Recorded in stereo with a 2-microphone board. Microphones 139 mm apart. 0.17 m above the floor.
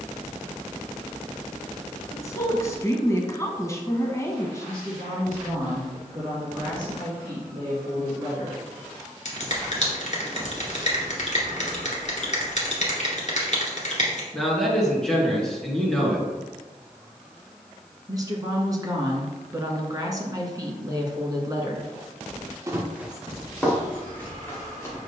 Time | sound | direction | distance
2.1 | a woman speaking | 20° left (ahead or behind) | 1.0 m
4.6 | a woman speaking | 25° right (ahead or behind) | 2.5 m
9.2 | a finger snap | 55° left (ahead or behind) | 2 m
14.3 | a man speaking | 5° left (ahead or behind) | 2.5 m
18.1 | a woman speaking | 25° right (ahead or behind) | 1.5 m
22.7 | running footsteps | 20° right (ahead or behind) | 1.4 m